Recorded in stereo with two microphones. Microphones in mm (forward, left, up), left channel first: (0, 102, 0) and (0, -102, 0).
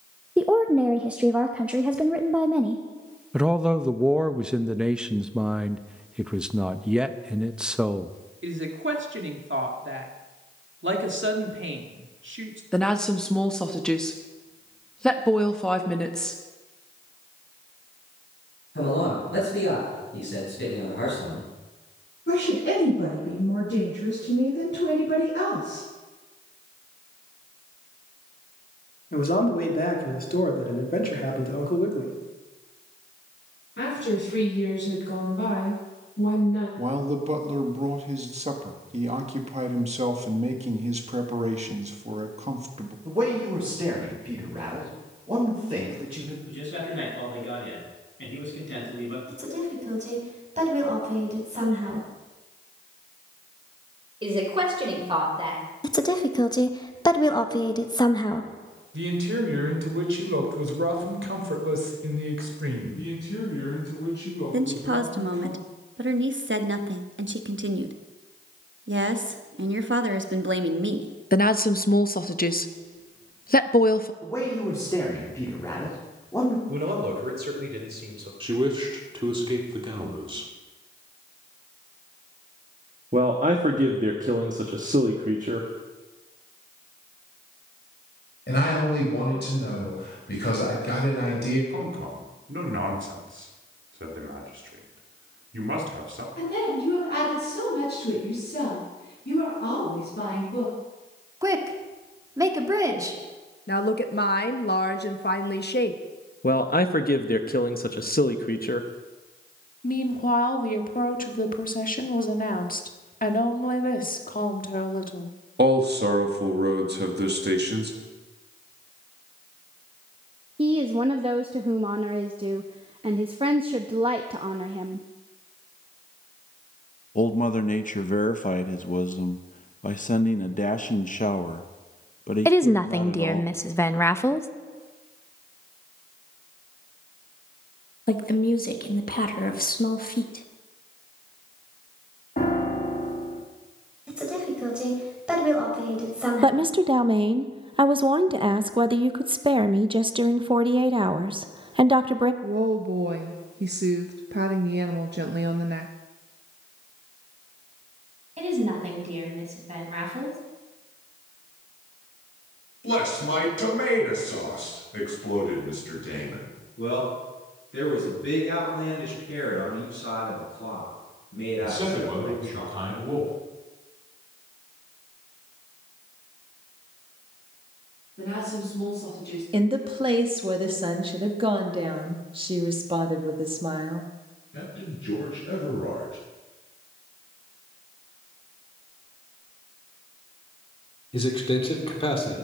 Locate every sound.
0.4 s a woman speaking: 5° right (ahead or behind), 0.7 m
3.3 s a man speaking: 5° right (ahead or behind), 0.5 m
8.4 s a woman speaking: 75° right (ahead or behind), 1.7 m
12.7 s a woman speaking: 5° left (ahead or behind), 0.8 m
18.8 s a man speaking: 70° left (ahead or behind), 6.5 m
22.3 s a woman speaking: 65° left (ahead or behind), 8 m
29.1 s a man speaking: 45° left (ahead or behind), 2.5 m
33.8 s a woman speaking: 65° left (ahead or behind), 8.5 m
36.8 s a man speaking: 35° right (ahead or behind), 1.6 m
43.0 s a man speaking: 30° right (ahead or behind), 4.5 m
46.5 s a man speaking: 70° left (ahead or behind), 6.5 m
49.3 s a woman speaking: 35° right (ahead or behind), 5 m
54.2 s a woman speaking: 25° right (ahead or behind), 3.5 m
55.8 s a woman speaking: 20° left (ahead or behind), 1.0 m
58.9 s a man speaking: 85° right, 3.5 m
62.9 s a man speaking: 60° left (ahead or behind), 8 m
64.5 s a woman speaking: 70° right (ahead or behind), 1.1 m
71.3 s a woman speaking: 45° left (ahead or behind), 0.7 m
74.2 s a man speaking: 15° left (ahead or behind), 2.5 m
76.7 s a man speaking: 55° right (ahead or behind), 3.5 m
78.4 s a man speaking: 25° right (ahead or behind), 1.9 m
83.1 s a man speaking: 40° right (ahead or behind), 1.1 m
88.5 s a man speaking: 60° left (ahead or behind), 3.5 m
91.7 s a man speaking: 75° right (ahead or behind), 3 m
96.4 s a woman speaking: 55° left (ahead or behind), 8.5 m
101.4 s a woman speaking: 15° right (ahead or behind), 1.6 m
103.7 s a woman speaking: 55° left (ahead or behind), 1.0 m
106.4 s a man speaking: 50° left (ahead or behind), 0.8 m
109.8 s a woman speaking: 45° left (ahead or behind), 1.4 m
115.6 s a man speaking: 55° right (ahead or behind), 1.5 m
120.6 s a woman speaking: 30° right (ahead or behind), 0.6 m
127.2 s a man speaking: 40° left (ahead or behind), 0.6 m
132.4 s a woman speaking: 15° left (ahead or behind), 0.6 m
138.1 s a woman speaking: 45° left (ahead or behind), 1.3 m
142.4 s a piano: 45° left (ahead or behind), 1.9 m
144.1 s a woman speaking: 5° right (ahead or behind), 4.5 m
146.4 s a woman speaking: 25° right (ahead or behind), 0.6 m
152.4 s a woman speaking: 60° right (ahead or behind), 0.7 m
158.4 s a woman speaking: 35° right (ahead or behind), 5 m
162.8 s a man speaking: 75° left (ahead or behind), 6 m
166.8 s a man speaking: 75° left (ahead or behind), 8.5 m
171.6 s a man speaking: 20° right (ahead or behind), 6 m
178.2 s a woman speaking: 55° left (ahead or behind), 7.5 m
179.5 s a woman speaking: 25° right (ahead or behind), 1.7 m
184.5 s a man speaking: 75° left (ahead or behind), 8 m
191.1 s a man speaking: 30° left (ahead or behind), 2.5 m